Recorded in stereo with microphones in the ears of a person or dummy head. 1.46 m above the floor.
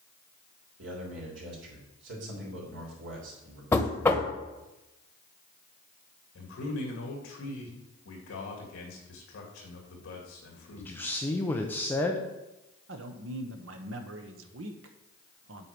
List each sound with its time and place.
0.8 s a man speaking: 85° right, 3.5 m
3.7 s knocking: 10° left (ahead or behind), 0.9 m
6.3 s a man speaking: 65° left (ahead or behind), 2.5 m
10.8 s a man speaking: 15° left (ahead or behind), 0.8 m
12.9 s a man speaking: 80° right, 1.1 m